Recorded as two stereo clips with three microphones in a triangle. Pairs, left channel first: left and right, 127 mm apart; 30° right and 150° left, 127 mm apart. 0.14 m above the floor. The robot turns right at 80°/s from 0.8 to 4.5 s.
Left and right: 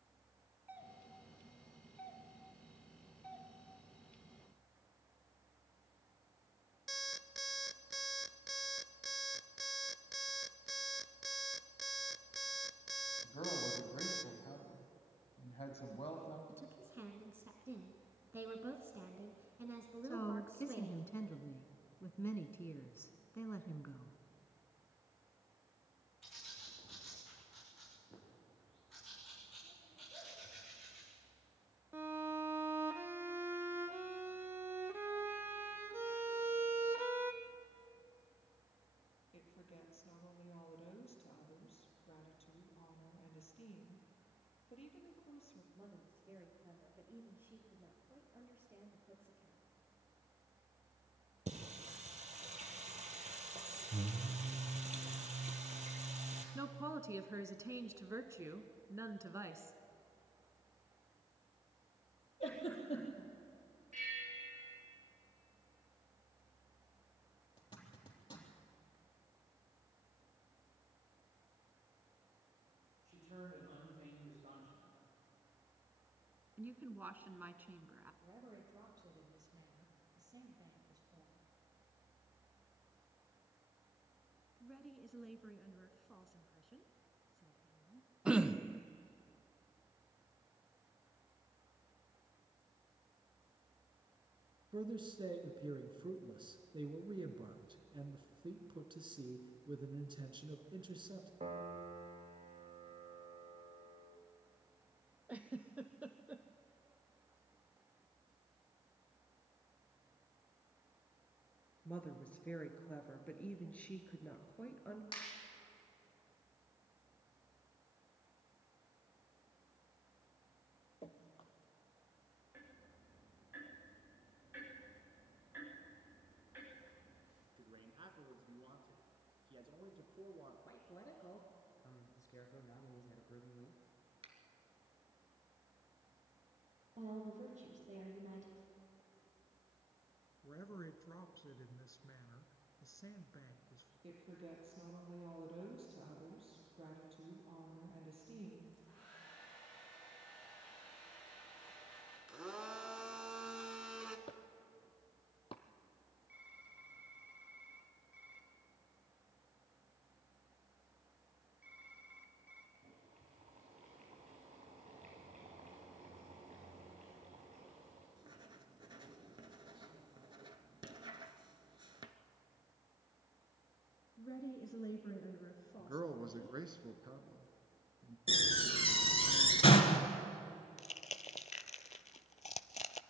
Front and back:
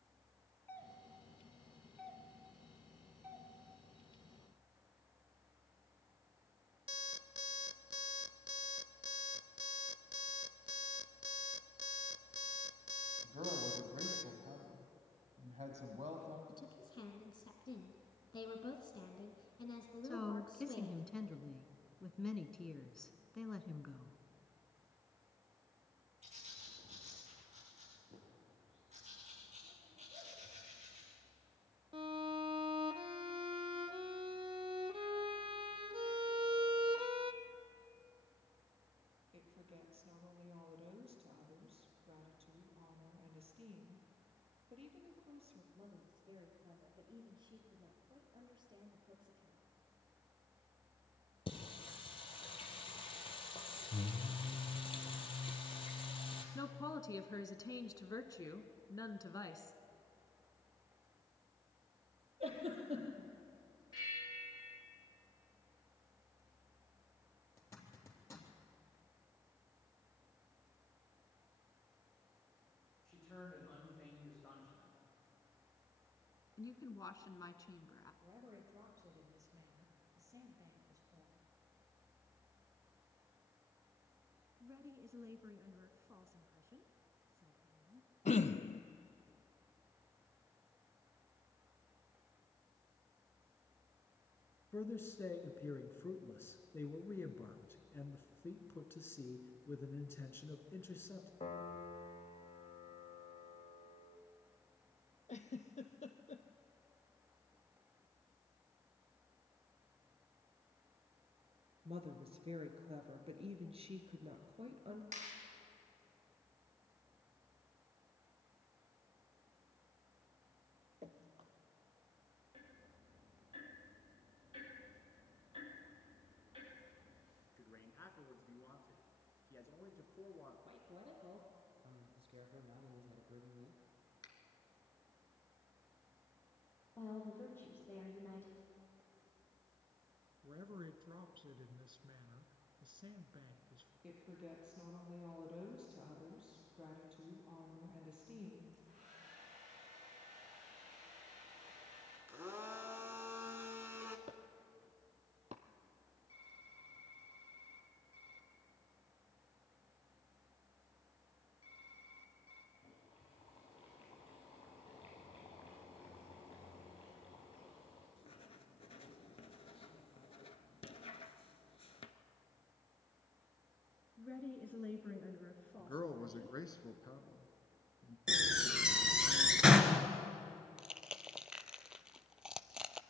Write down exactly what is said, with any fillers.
The girl was a graceful petal and had some well-formed. He took his hand and stepped in. They were both standing, and as the little so, bark swayed, kissing him tenderly, with many tears, they let him go. It forgets not only all it owes to others, gratitude, honor, and esteem, but even a closer. Mother was very clever, but even she could not quite understand the Pixie. No quality of hers attained to virtue, none to vice. She turned in unfeigned astonishment. And you can wash in my chamber. Wherever it drops it in this manner, the same thing is formed. Reddy is laboring under a false impression, said Anne. Further stay appearing fruitless, they were re-embarked, and the fleet put to sea with an intention of intercepting. Mother was very clever, but even she could not quite un- Could rain afterwards be wanted. He has only to forewarn. Quite poetical. Um, the Scarecrow now that he's had approvingly. By all the virtues they are united. Wherever it drops it in this manner, the sandbank is. It forgets not only all it owes to others, gratitude, honor, and esteem. Reddy is laboring under a false. The girl was a graceful petal.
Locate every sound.
0.7 s a doorbell: 55° right, 1.5 m; by 3.5 s 155° left, 1.5 m
6.9 s an alarm clock: straight behind, 0.7 m
13.2 s a man speaking: 125° left, 5 m
16.5 s a woman speaking: 30° right, 1.6 m
20.0 s a woman speaking: 50° left, 1.2 m
26.2 s a bird: 175° left, 7.5 m
31.9 s a violin: 160° right, 1.1 m
39.3 s a woman speaking: 120° left, 4 m
45.7 s a woman speaking: 160° right, 3.5 m
51.5 s singing: 75° right, 2.5 m
56.5 s a woman speaking: 50° right, 1.3 m
62.4 s a giggle: 125° left, 4.5 m
63.9 s a bell: 85° right, 9 m
67.6 s a zipper: 35° left, 3.5 m
73.0 s a man speaking: 115° right, 8.5 m
76.6 s a woman speaking: 30° right, 1.2 m
78.2 s a man speaking: 150° right, 4 m
84.6 s a woman speaking: straight behind, 1.1 m
88.2 s throat clearing: 10° right, 0.8 m
94.7 s a man speaking: 90° right, 1.7 m
101.4 s a piano: 65° right, 3 m
105.3 s a giggle: 10° right, 1.3 m
111.8 s a woman speaking: 165° left, 2 m
115.1 s a clap: 140° left, 5.5 m
121.0 s dripping: 125° left, 1.6 m
122.5 s ticking: 165° right, 8 m
127.6 s a man speaking: 90° right, 2 m
130.7 s a man speaking: 145° left, 2.5 m
134.2 s a finger snap: 75° right, 1.9 m
136.9 s a woman speaking: 105° right, 6 m
140.4 s a man speaking: 135° left, 1.3 m
144.0 s a woman speaking: 125° right, 3.5 m
148.7 s a hair dryer: 165° left, 8.5 m
152.3 s a blender: 165° right, 1.6 m
154.3 s chopping: 130° left, 1.3 m
156.3 s typing on a keyboard: 15° right, 2 m
162.8 s boiling: 75° right, 7.5 m
168.2 s writing: 50° right, 1.0 m
174.2 s a woman speaking: 45° left, 2 m
175.8 s a man speaking: 65° right, 1.4 m
178.3 s a door slam: 70° left, 1.6 m
180.8 s crushing: 65° left, 0.6 m